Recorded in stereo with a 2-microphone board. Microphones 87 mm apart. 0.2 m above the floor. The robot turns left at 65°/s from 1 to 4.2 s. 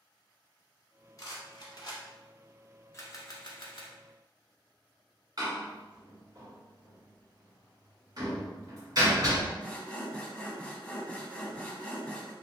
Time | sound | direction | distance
1.2 | a rattle | 45° left (ahead or behind) | 1.0 m
2.9 | a camera shutter | 145° left | 0.7 m
5.4 | a door slam | 45° right (ahead or behind) | 1.4 m
9.6 | sawing | 15° left (ahead or behind) | 0.5 m